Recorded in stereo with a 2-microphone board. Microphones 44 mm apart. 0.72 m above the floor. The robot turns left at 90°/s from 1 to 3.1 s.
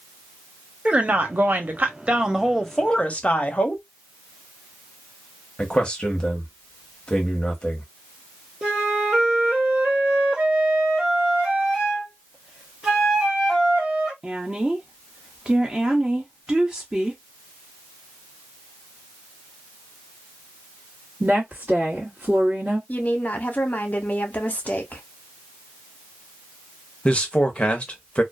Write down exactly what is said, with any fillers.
You're not going to cut down the whole forest, I hope. I questioned them. They knew nothing. Annie, dear Annie, do speak. Next day, Florina. You need not have reminded me of the mistake. This forecast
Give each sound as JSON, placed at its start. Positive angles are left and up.
{"t": 0.8, "sound": "a woman speaking", "azimuth_deg": -45, "distance_m": 0.7}
{"t": 5.6, "sound": "a man speaking", "side_deg": 25, "distance_m": 0.9}
{"t": 8.6, "sound": "a flute", "side_deg": -20, "distance_m": 0.9}
{"t": 14.2, "sound": "a woman speaking", "side_deg": -20, "distance_m": 0.6}
{"t": 21.2, "sound": "a woman speaking", "side_deg": -50, "distance_m": 1.2}
{"t": 22.9, "sound": "a woman speaking", "side_deg": 40, "distance_m": 0.7}
{"t": 27.1, "sound": "a man speaking", "side_deg": 25, "distance_m": 0.7}